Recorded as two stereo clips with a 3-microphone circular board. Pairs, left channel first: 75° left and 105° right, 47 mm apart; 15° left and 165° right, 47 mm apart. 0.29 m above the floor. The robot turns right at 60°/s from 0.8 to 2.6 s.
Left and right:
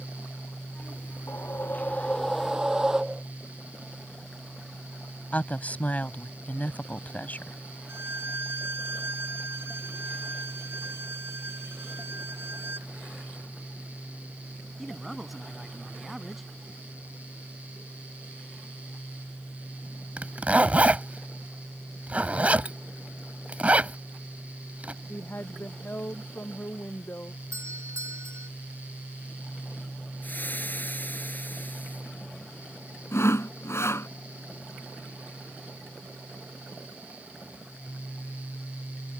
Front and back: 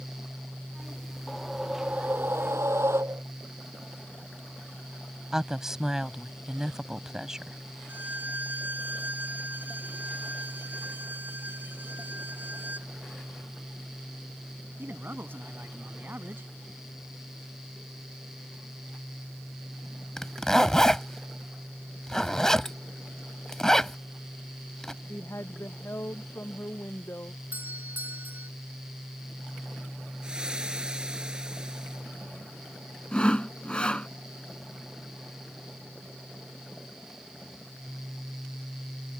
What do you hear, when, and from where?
1.3 s a whoosh: 95° left; by 3.2 s 175° left
5.3 s a woman speaking: 120° left
7.9 s a violin: 125° right
14.8 s a man speaking: 165° left
20.2 s a zipper: 60° right
25.0 s a woman speaking: 30° left
27.5 s a doorbell: 120° right
30.2 s frying: 125° left
33.1 s sawing: 80° left